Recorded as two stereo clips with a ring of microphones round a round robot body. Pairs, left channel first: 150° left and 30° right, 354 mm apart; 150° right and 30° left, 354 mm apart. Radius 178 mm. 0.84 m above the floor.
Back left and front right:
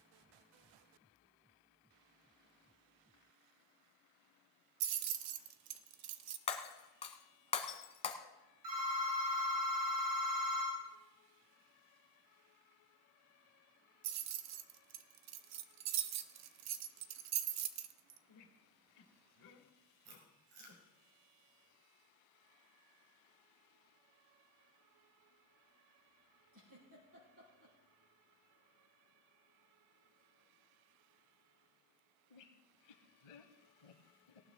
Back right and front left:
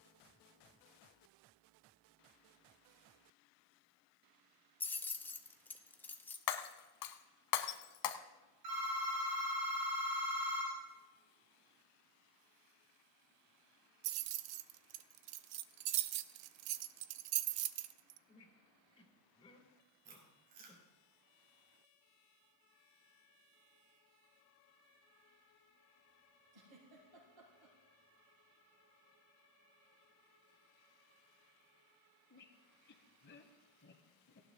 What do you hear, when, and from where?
4.8 s keys jangling: 65° right, 0.7 m
6.5 s breaking glass: 140° right, 1.2 m
8.6 s a phone ringing: 5° left, 6 m
14.0 s keys jangling: 15° left, 0.6 m
18.3 s a squeak: 135° left, 2.5 m
20.1 s chewing: 10° right, 3 m
26.5 s a giggle: 25° left, 7 m
32.3 s a squeak: 150° left, 1.6 m